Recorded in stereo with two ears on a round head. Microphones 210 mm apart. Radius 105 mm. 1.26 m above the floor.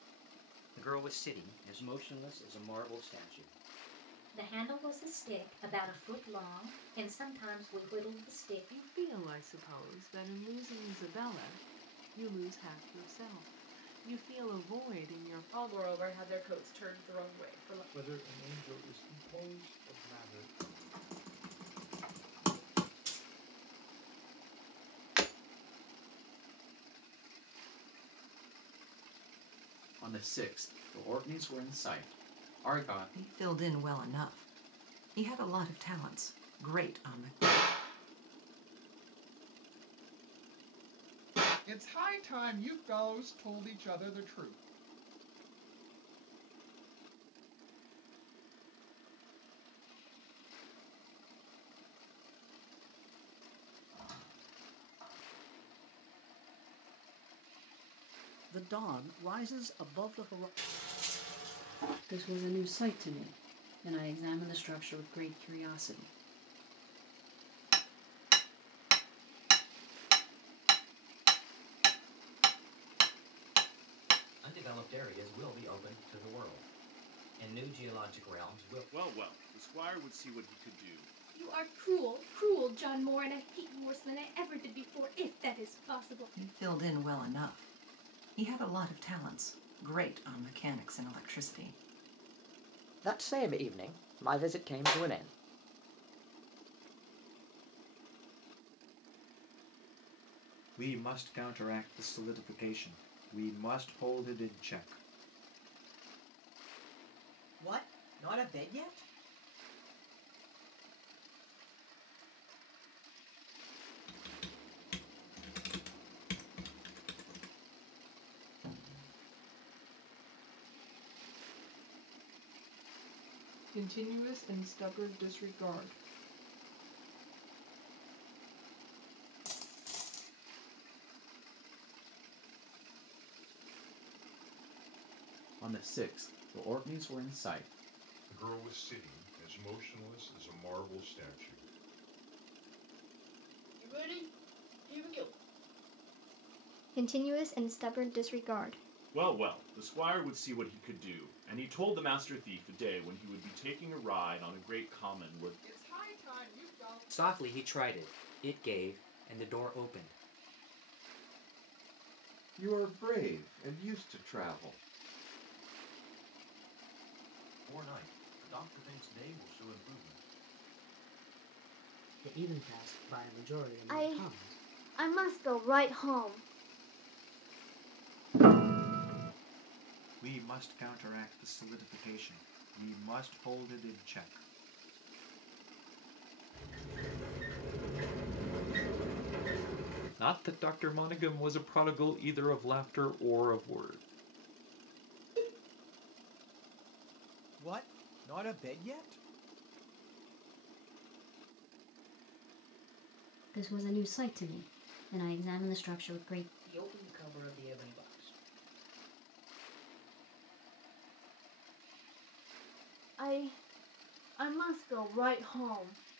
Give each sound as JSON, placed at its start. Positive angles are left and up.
{"t": 0.8, "sound": "a man speaking", "side_deg": 60, "distance_m": 0.6}
{"t": 4.3, "sound": "a woman speaking", "side_deg": -25, "distance_m": 2.0}
{"t": 8.7, "sound": "a woman speaking", "side_deg": -60, "distance_m": 0.7}
{"t": 15.5, "sound": "a woman speaking", "side_deg": -55, "distance_m": 1.5}
{"t": 17.9, "sound": "a man speaking", "side_deg": -10, "distance_m": 2.0}
{"t": 20.6, "sound": "typing on a keyboard", "side_deg": -10, "distance_m": 0.9}
{"t": 23.1, "sound": "a dropped coin", "side_deg": -35, "distance_m": 2.5}
{"t": 25.2, "sound": "breaking glass", "side_deg": -5, "distance_m": 0.9}
{"t": 30.0, "sound": "a man speaking", "side_deg": 5, "distance_m": 1.6}
{"t": 33.1, "sound": "a woman speaking", "side_deg": -75, "distance_m": 1.0}
{"t": 37.4, "sound": "a gunshot", "side_deg": -30, "distance_m": 2.0}
{"t": 41.7, "sound": "a woman speaking", "side_deg": -40, "distance_m": 0.8}
{"t": 53.9, "sound": "a squeak", "side_deg": -15, "distance_m": 2.5}
{"t": 58.5, "sound": "a man speaking", "side_deg": -55, "distance_m": 0.5}
{"t": 60.6, "sound": "scissors", "side_deg": -60, "distance_m": 1.3}
{"t": 62.1, "sound": "a woman speaking", "side_deg": -40, "distance_m": 1.3}
{"t": 67.7, "sound": "hammering", "side_deg": -75, "distance_m": 0.7}
{"t": 74.4, "sound": "a man speaking", "side_deg": -25, "distance_m": 2.5}
{"t": 78.9, "sound": "a man speaking", "side_deg": -40, "distance_m": 0.6}
{"t": 81.3, "sound": "a woman speaking", "side_deg": -40, "distance_m": 1.2}
{"t": 86.4, "sound": "a woman speaking", "side_deg": -80, "distance_m": 1.5}
{"t": 93.0, "sound": "a man speaking", "side_deg": 0, "distance_m": 0.6}
{"t": 94.8, "sound": "a clap", "side_deg": 0, "distance_m": 0.8}
{"t": 100.8, "sound": "a man speaking", "side_deg": 40, "distance_m": 1.1}
{"t": 107.6, "sound": "a man speaking", "side_deg": -45, "distance_m": 1.7}
{"t": 114.1, "sound": "typing on a keyboard", "side_deg": 40, "distance_m": 0.8}
{"t": 118.6, "sound": "a cupboard door", "side_deg": -60, "distance_m": 1.3}
{"t": 123.7, "sound": "a woman speaking", "side_deg": -70, "distance_m": 1.4}
{"t": 129.4, "sound": "a dropped coin", "side_deg": 30, "distance_m": 0.9}
{"t": 135.6, "sound": "a man speaking", "side_deg": -10, "distance_m": 0.7}
{"t": 138.3, "sound": "a man speaking", "side_deg": -15, "distance_m": 2.0}
{"t": 143.8, "sound": "a child speaking", "side_deg": -20, "distance_m": 2.5}
{"t": 147.0, "sound": "a woman speaking", "side_deg": -5, "distance_m": 0.6}
{"t": 149.1, "sound": "a man speaking", "side_deg": -30, "distance_m": 1.1}
{"t": 155.6, "sound": "a woman speaking", "side_deg": -25, "distance_m": 2.5}
{"t": 157.1, "sound": "a man speaking", "side_deg": 35, "distance_m": 0.9}
{"t": 162.6, "sound": "a man speaking", "side_deg": 10, "distance_m": 1.2}
{"t": 167.7, "sound": "a man speaking", "side_deg": -15, "distance_m": 2.5}
{"t": 172.2, "sound": "a man speaking", "side_deg": -60, "distance_m": 0.8}
{"t": 173.9, "sound": "a woman speaking", "side_deg": 5, "distance_m": 0.7}
{"t": 178.3, "sound": "a piano", "side_deg": -60, "distance_m": 0.6}
{"t": 180.2, "sound": "a man speaking", "side_deg": -65, "distance_m": 1.1}
{"t": 186.5, "sound": "a sliding door", "side_deg": -10, "distance_m": 2.0}
{"t": 190.2, "sound": "a man speaking", "side_deg": 40, "distance_m": 0.7}
{"t": 195.4, "sound": "a cowbell", "side_deg": -15, "distance_m": 1.2}
{"t": 197.6, "sound": "a man speaking", "side_deg": 0, "distance_m": 0.5}
{"t": 203.5, "sound": "a woman speaking", "side_deg": 55, "distance_m": 0.9}
{"t": 206.7, "sound": "a man speaking", "side_deg": -25, "distance_m": 2.0}
{"t": 213.2, "sound": "a woman speaking", "side_deg": -10, "distance_m": 1.7}